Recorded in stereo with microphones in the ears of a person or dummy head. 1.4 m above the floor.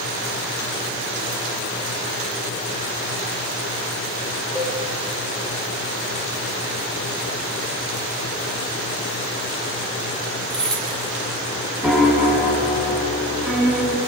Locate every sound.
4.5 s a cowbell: 5° left (ahead or behind), 4 m
10.5 s keys jangling: 5° right (ahead or behind), 0.7 m
11.8 s a piano: 5° right (ahead or behind), 5 m